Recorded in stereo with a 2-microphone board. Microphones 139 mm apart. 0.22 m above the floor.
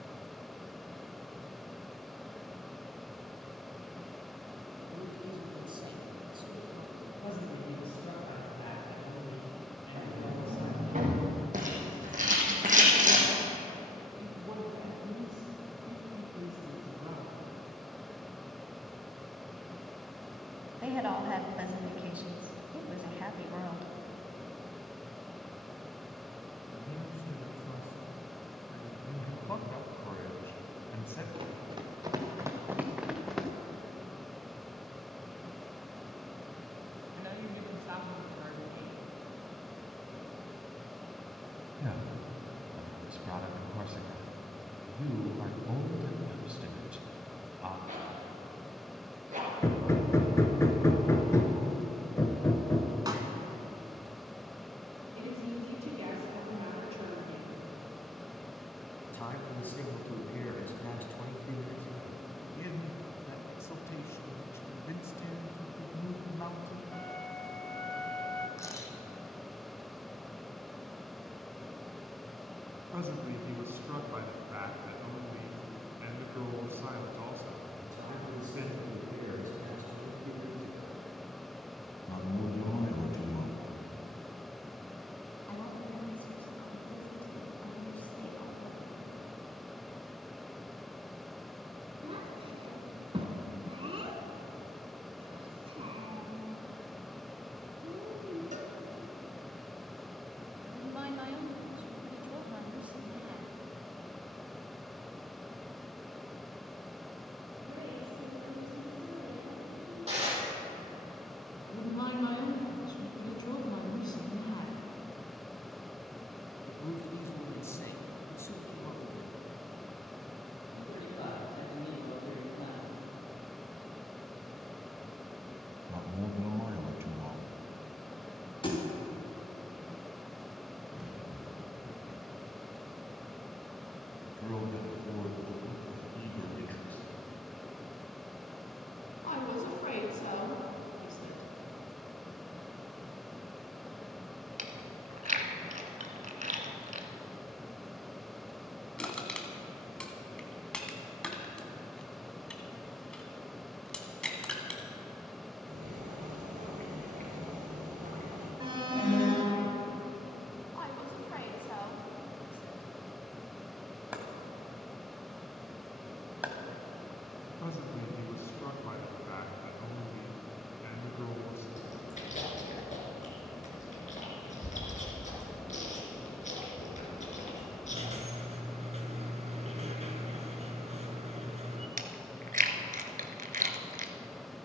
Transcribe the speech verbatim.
They had all had pleasant vacations. It was a happy world. Plucked up courage and said, I know you're doing stopping with the garden gate. Yeah, I was brought up in Corsica. You are old and obstinate. Ah. It is easy to guess what will not return with you. Time for the signal to appear has passed twenty-three minutes ago. Again, that exultation which convinced him he could move mountains. Presently he was struck by the fact that Owenleaf and the girl were silent also. Time for the signal to appear has passed twenty-three minutes ago. I want the answers of the difficulties of your state all over again. I wouldn't mind my own question, but a dwarf on loose is mad. I wouldn't mind my own question, but a dwarf on loose is mad. He proved easily insane, but soon came up with it. I'm pretty caught. I didn't even know we were in town. Not more than a mile or two long. The girl bent forward with a look of eager interest. I was afraid so, he said. I was afraid so, he said. Presently he was struck by the fact that Owenleaf and the girl were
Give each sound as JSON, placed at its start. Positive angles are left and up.
{"t": 4.8, "sound": "a man speaking", "side_deg": -35, "distance_m": 2.0}
{"t": 7.2, "sound": "a man speaking", "side_deg": 40, "distance_m": 5.5}
{"t": 9.9, "sound": "a sliding door", "side_deg": -55, "distance_m": 4.0}
{"t": 11.5, "sound": "a rattle", "side_deg": -60, "distance_m": 3.5}
{"t": 14.2, "sound": "a woman speaking", "side_deg": -25, "distance_m": 1.7}
{"t": 20.8, "sound": "a woman speaking", "side_deg": -10, "distance_m": 1.5}
{"t": 26.7, "sound": "a man speaking", "side_deg": 15, "distance_m": 3.0}
{"t": 29.2, "sound": "a man speaking", "side_deg": 15, "distance_m": 1.5}
{"t": 31.3, "sound": "running footsteps", "side_deg": -35, "distance_m": 2.5}
{"t": 37.1, "sound": "a woman speaking", "side_deg": -20, "distance_m": 1.3}
{"t": 41.8, "sound": "a man speaking", "side_deg": -10, "distance_m": 1.5}
{"t": 47.9, "sound": "a zipper", "side_deg": -60, "distance_m": 3.5}
{"t": 49.6, "sound": "hammering", "side_deg": 20, "distance_m": 1.6}
{"t": 53.0, "sound": "a pop", "side_deg": -25, "distance_m": 1.6}
{"t": 55.1, "sound": "a woman speaking", "side_deg": -45, "distance_m": 5.5}
{"t": 59.0, "sound": "a man speaking", "side_deg": 15, "distance_m": 2.0}
{"t": 62.4, "sound": "a man speaking", "side_deg": 20, "distance_m": 1.2}
{"t": 66.9, "sound": "a flute", "side_deg": 10, "distance_m": 0.9}
{"t": 68.6, "sound": "a camera shutter", "side_deg": 20, "distance_m": 1.6}
{"t": 72.9, "sound": "a man speaking", "side_deg": -15, "distance_m": 1.9}
{"t": 77.8, "sound": "a man speaking", "side_deg": -65, "distance_m": 3.0}
{"t": 82.1, "sound": "a man speaking", "side_deg": 25, "distance_m": 1.7}
{"t": 85.5, "sound": "a woman speaking", "side_deg": 10, "distance_m": 2.5}
{"t": 92.0, "sound": "a child speaking", "side_deg": -40, "distance_m": 1.9}
{"t": 98.5, "sound": "a cowbell", "side_deg": -60, "distance_m": 1.4}
{"t": 100.7, "sound": "a woman speaking", "side_deg": -10, "distance_m": 1.4}
{"t": 107.6, "sound": "a woman speaking", "side_deg": -25, "distance_m": 4.0}
{"t": 110.1, "sound": "dishes clattering", "side_deg": -45, "distance_m": 6.0}
{"t": 111.7, "sound": "a woman speaking", "side_deg": 30, "distance_m": 2.5}
{"t": 116.7, "sound": "a man speaking", "side_deg": 20, "distance_m": 1.4}
{"t": 120.7, "sound": "a man speaking", "side_deg": 35, "distance_m": 7.0}
{"t": 125.9, "sound": "a man speaking", "side_deg": -15, "distance_m": 1.0}
{"t": 128.6, "sound": "a thud", "side_deg": 35, "distance_m": 5.0}
{"t": 130.9, "sound": "a crack", "side_deg": -5, "distance_m": 1.8}
{"t": 134.3, "sound": "a man speaking", "side_deg": 10, "distance_m": 1.9}
{"t": 139.2, "sound": "a woman speaking", "side_deg": 60, "distance_m": 2.5}
{"t": 144.6, "sound": "chewing", "side_deg": -60, "distance_m": 1.3}
{"t": 149.0, "sound": "crushing", "side_deg": 5, "distance_m": 1.8}
{"t": 155.7, "sound": "boiling", "side_deg": -60, "distance_m": 3.5}
{"t": 158.6, "sound": "an alarm", "side_deg": -35, "distance_m": 2.0}
{"t": 160.7, "sound": "a woman speaking", "side_deg": 15, "distance_m": 1.9}
{"t": 164.1, "sound": "chopping", "side_deg": -10, "distance_m": 1.7}
{"t": 167.6, "sound": "a man speaking", "side_deg": 20, "distance_m": 1.7}
{"t": 171.8, "sound": "chewing", "side_deg": 55, "distance_m": 3.5}
{"t": 177.9, "sound": "a squeak", "side_deg": -50, "distance_m": 1.7}
{"t": 182.0, "sound": "chewing", "side_deg": -75, "distance_m": 1.2}